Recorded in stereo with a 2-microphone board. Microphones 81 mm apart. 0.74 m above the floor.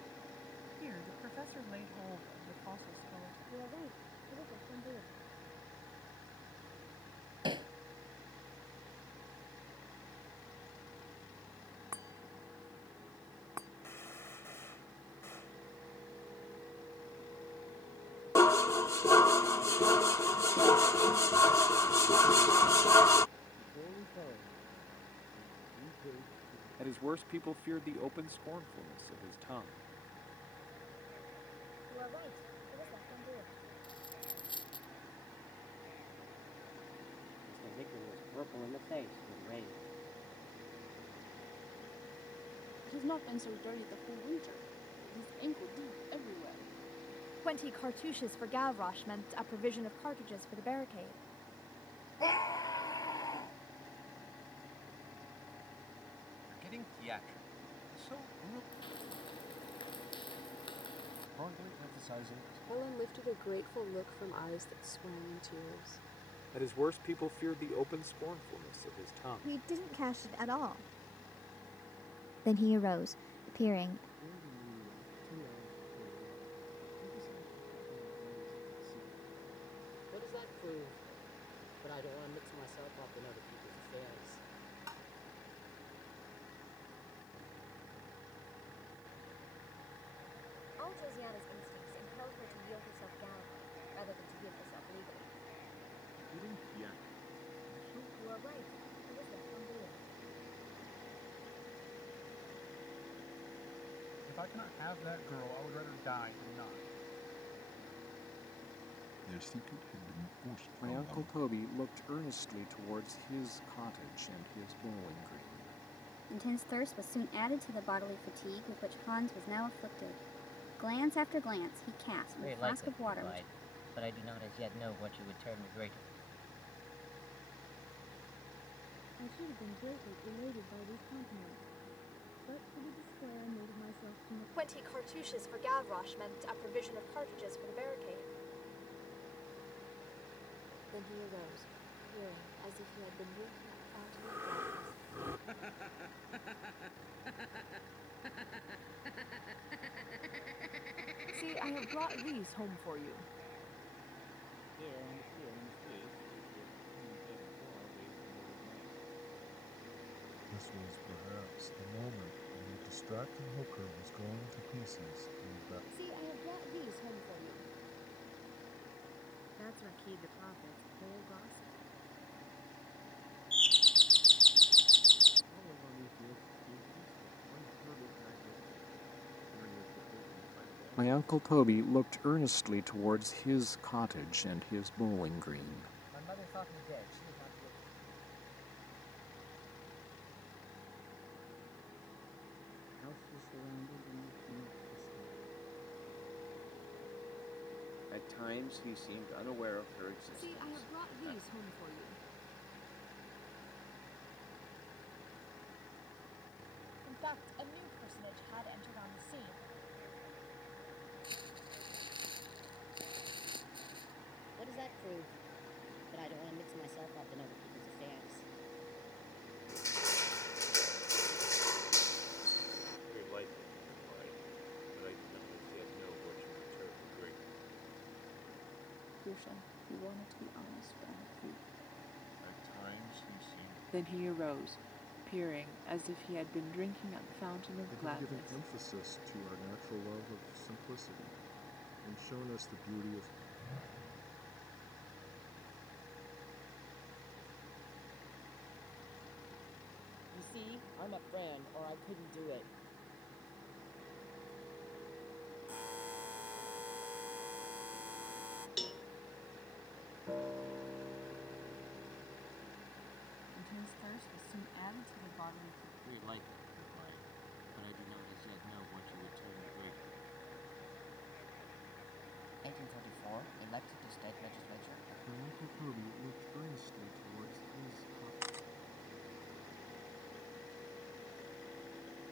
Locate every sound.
0.8 s a woman speaking: 25° right (ahead or behind)
3.5 s a woman speaking: 30° right (ahead or behind)
7.4 s hammering: 70° right (ahead or behind)
11.9 s a chime: 45° right (ahead or behind)
13.8 s a gunshot: 30° left (ahead or behind)
18.4 s dishes clattering: 40° left (ahead or behind)
23.6 s a man speaking: 70° left (ahead or behind)
26.8 s a man speaking: 25° right (ahead or behind)
31.9 s a woman speaking: 80° right
33.8 s a dropped coin: 80° left
37.5 s a man speaking: 25° left (ahead or behind)
42.9 s a woman speaking: 55° left (ahead or behind)
47.5 s a woman speaking: 15° left (ahead or behind)
52.2 s a scream: 50° left (ahead or behind)
56.5 s a man speaking: 5° right (ahead or behind)
58.7 s dripping: 85° left
61.4 s a man speaking: 80° right
62.7 s a woman speaking: 75° left (ahead or behind)
66.5 s a man speaking: 30° left (ahead or behind)
69.4 s a woman speaking: 35° right (ahead or behind)
72.5 s a woman speaking: 35° left (ahead or behind)
74.2 s a man speaking: 55° right (ahead or behind)
80.1 s a woman speaking: 70° left (ahead or behind)
84.9 s tapping: 45° right (ahead or behind)
90.8 s a woman speaking: 35° left (ahead or behind)
96.2 s a man speaking: 20° right (ahead or behind)
98.2 s a woman speaking: 25° left (ahead or behind)
104.3 s a man speaking: 45° left (ahead or behind)
109.3 s a man speaking: 10° left (ahead or behind)
110.8 s a man speaking: 45° left (ahead or behind)
116.3 s a woman speaking: 55° left (ahead or behind)
122.4 s a man speaking: 15° left (ahead or behind)
129.2 s a woman speaking: 85° left
134.6 s a woman speaking: 5° right (ahead or behind)
140.9 s a woman speaking: 65° right (ahead or behind)
143.9 s breathing: 30° right (ahead or behind)
145.5 s laughter: 10° left (ahead or behind)
151.3 s a woman speaking: 20° left (ahead or behind)
154.8 s a man speaking: 10° left (ahead or behind)
160.5 s a man speaking: 45° right (ahead or behind)
165.9 s a woman speaking: 70° right (ahead or behind)
169.6 s a woman speaking: 20° left (ahead or behind)
173.5 s a doorbell: 10° left (ahead or behind)
175.5 s a man speaking: 15° right (ahead or behind)
181.0 s a man speaking: 40° left (ahead or behind)
186.1 s a man speaking: 50° left (ahead or behind)
192.9 s a man speaking: 40° left (ahead or behind)
198.1 s a man speaking: 55° left (ahead or behind)
200.3 s a woman speaking: 85° left
207.1 s a woman speaking: 80° right
211.2 s crumpling: 85° right
214.6 s a woman speaking: 5° left (ahead or behind)
219.7 s crushing: 40° left (ahead or behind)
223.1 s a man speaking: 30° left (ahead or behind)
229.2 s a woman speaking: 60° left (ahead or behind)
232.4 s a man speaking: 70° left (ahead or behind)
233.9 s a woman speaking: 20° right (ahead or behind)
237.9 s a man speaking: 45° right (ahead or behind)
243.4 s a whoosh: 5° right (ahead or behind)
250.3 s a woman speaking: 70° left (ahead or behind)
255.7 s a buzzer: 20° right (ahead or behind)
258.8 s a cowbell: centre (ahead or behind)
260.3 s a guitar: 30° right (ahead or behind)
263.5 s a woman speaking: 75° left (ahead or behind)
266.1 s a man speaking: 65° right (ahead or behind)
272.6 s a man speaking: 75° left (ahead or behind)
275.3 s a man speaking: 55° right (ahead or behind)
278.4 s a camera shutter: 35° right (ahead or behind)